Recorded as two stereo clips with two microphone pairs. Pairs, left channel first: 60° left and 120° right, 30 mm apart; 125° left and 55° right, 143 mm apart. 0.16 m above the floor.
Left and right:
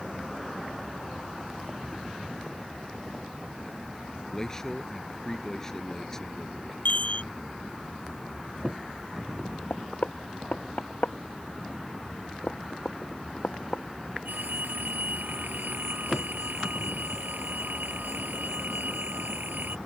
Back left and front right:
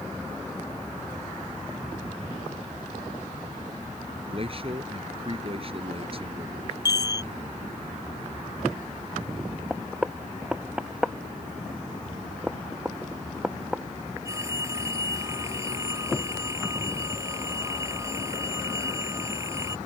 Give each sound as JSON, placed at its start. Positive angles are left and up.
{"t": 4.3, "sound": "a man speaking", "azimuth_deg": -15}
{"t": 6.8, "sound": "a chime", "azimuth_deg": 70}
{"t": 9.7, "sound": "knocking", "azimuth_deg": 30}
{"t": 14.2, "sound": "a phone ringing", "azimuth_deg": -125}